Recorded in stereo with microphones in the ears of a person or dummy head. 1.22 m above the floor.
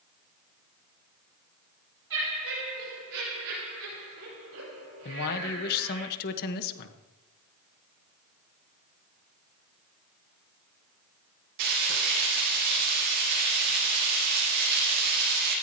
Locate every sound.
2.1 s laughter: 85° right, 6 m; by 6.0 s 80° right, 8 m
5.0 s a man speaking: 50° left (ahead or behind), 1.5 m
11.6 s frying: 70° right (ahead or behind), 6 m